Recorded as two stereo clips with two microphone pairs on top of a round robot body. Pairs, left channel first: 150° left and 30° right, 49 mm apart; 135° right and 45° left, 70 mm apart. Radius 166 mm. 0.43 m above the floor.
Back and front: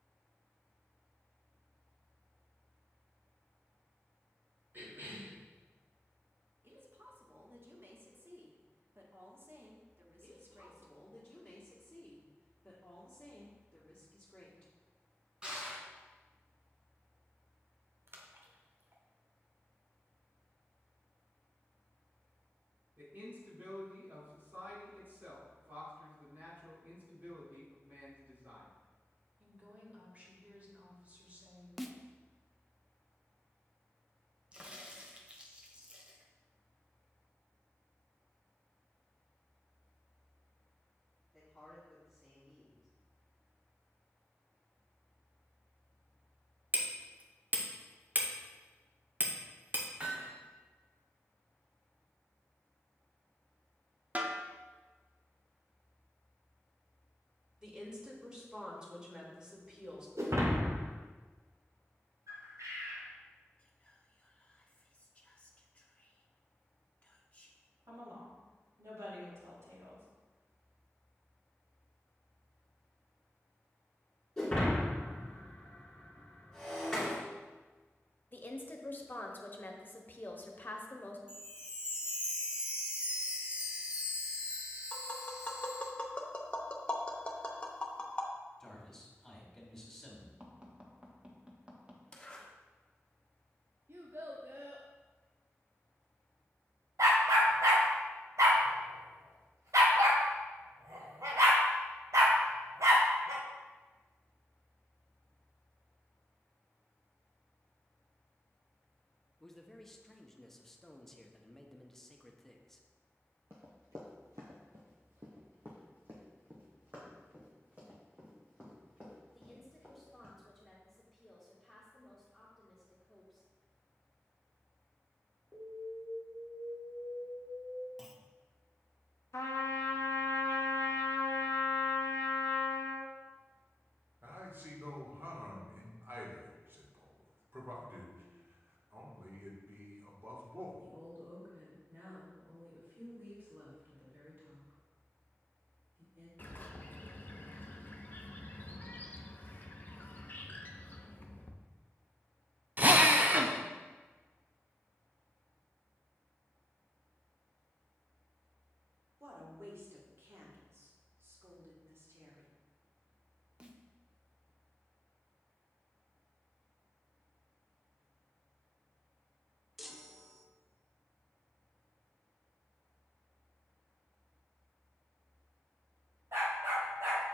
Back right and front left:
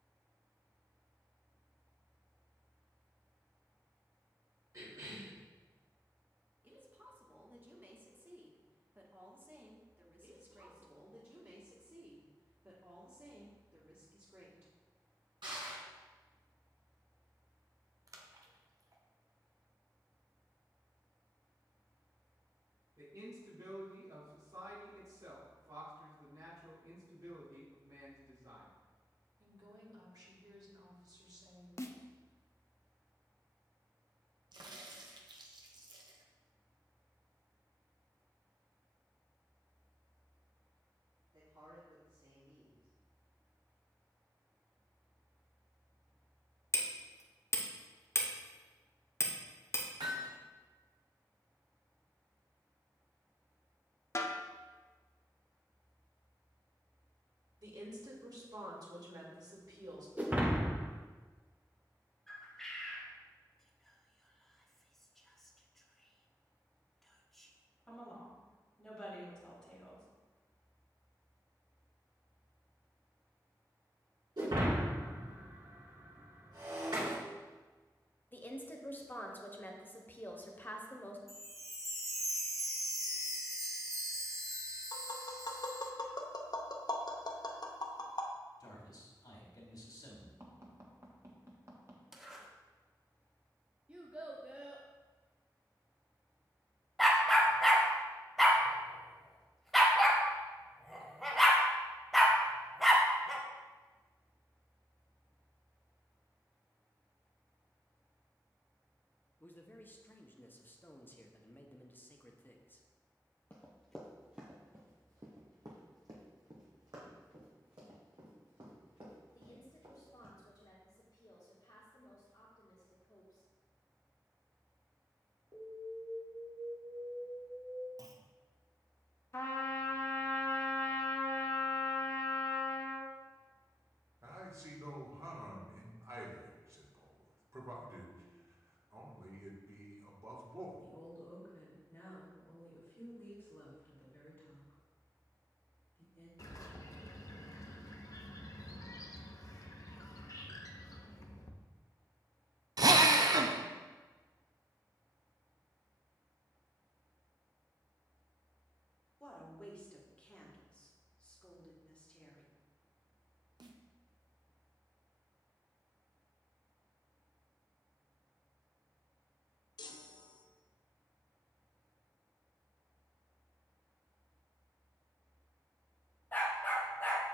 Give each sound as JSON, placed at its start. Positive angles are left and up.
{"t": 4.7, "sound": "a cough", "azimuth_deg": 10, "distance_m": 3.0}
{"t": 6.6, "sound": "a woman speaking", "azimuth_deg": -5, "distance_m": 1.7}
{"t": 10.2, "sound": "a woman speaking", "azimuth_deg": 85, "distance_m": 1.8}
{"t": 15.4, "sound": "crushing", "azimuth_deg": 35, "distance_m": 2.0}
{"t": 18.1, "sound": "a splash", "azimuth_deg": 5, "distance_m": 0.9}
{"t": 23.0, "sound": "a man speaking", "azimuth_deg": 15, "distance_m": 3.5}
{"t": 29.4, "sound": "a woman speaking", "azimuth_deg": 30, "distance_m": 2.5}
{"t": 31.8, "sound": "a snare drum", "azimuth_deg": -140, "distance_m": 0.8}
{"t": 34.5, "sound": "a crack", "azimuth_deg": 30, "distance_m": 0.9}
{"t": 41.3, "sound": "a man speaking", "azimuth_deg": 50, "distance_m": 2.5}
{"t": 46.7, "sound": "hammering", "azimuth_deg": -90, "distance_m": 1.2}
{"t": 50.0, "sound": "hammering", "azimuth_deg": 30, "distance_m": 1.2}
{"t": 54.1, "sound": "a snare drum", "azimuth_deg": -95, "distance_m": 0.9}
{"t": 57.6, "sound": "a woman speaking", "azimuth_deg": 45, "distance_m": 2.5}
{"t": 60.2, "sound": "breaking glass", "azimuth_deg": -20, "distance_m": 1.1}
{"t": 62.3, "sound": "a bird", "azimuth_deg": -50, "distance_m": 1.1}
{"t": 63.6, "sound": "whispering", "azimuth_deg": 135, "distance_m": 1.3}
{"t": 67.9, "sound": "a woman speaking", "azimuth_deg": -55, "distance_m": 2.5}
{"t": 74.4, "sound": "breaking glass", "azimuth_deg": 60, "distance_m": 3.5}
{"t": 78.3, "sound": "a woman speaking", "azimuth_deg": 165, "distance_m": 1.3}
{"t": 81.3, "sound": "a chime", "azimuth_deg": 40, "distance_m": 1.6}
{"t": 84.9, "sound": "tapping", "azimuth_deg": -155, "distance_m": 0.9}
{"t": 88.6, "sound": "a man speaking", "azimuth_deg": -140, "distance_m": 2.5}
{"t": 90.4, "sound": "tapping", "azimuth_deg": 40, "distance_m": 1.6}
{"t": 92.1, "sound": "a zipper", "azimuth_deg": 120, "distance_m": 1.4}
{"t": 93.9, "sound": "a child speaking", "azimuth_deg": -20, "distance_m": 1.0}
{"t": 97.0, "sound": "a dog barking", "azimuth_deg": -45, "distance_m": 0.7}
{"t": 109.4, "sound": "a man speaking", "azimuth_deg": -170, "distance_m": 1.1}
{"t": 113.5, "sound": "running footsteps", "azimuth_deg": -70, "distance_m": 0.8}
{"t": 119.3, "sound": "a woman speaking", "azimuth_deg": -135, "distance_m": 2.0}
{"t": 125.5, "sound": "an alarm", "azimuth_deg": 25, "distance_m": 2.5}
{"t": 128.0, "sound": "a clunk", "azimuth_deg": 60, "distance_m": 0.8}
{"t": 129.3, "sound": "a trumpet", "azimuth_deg": 175, "distance_m": 0.8}
{"t": 134.2, "sound": "a man speaking", "azimuth_deg": 5, "distance_m": 1.9}
{"t": 140.8, "sound": "a woman speaking", "azimuth_deg": -80, "distance_m": 2.5}
{"t": 146.4, "sound": "a bird", "azimuth_deg": -175, "distance_m": 0.8}
{"t": 152.8, "sound": "a drill", "azimuth_deg": 25, "distance_m": 0.7}
{"t": 159.2, "sound": "a woman speaking", "azimuth_deg": -60, "distance_m": 1.8}
{"t": 163.6, "sound": "a snare drum", "azimuth_deg": 35, "distance_m": 0.8}
{"t": 169.8, "sound": "a chime", "azimuth_deg": -125, "distance_m": 0.6}
{"t": 176.3, "sound": "a dog barking", "azimuth_deg": -70, "distance_m": 1.4}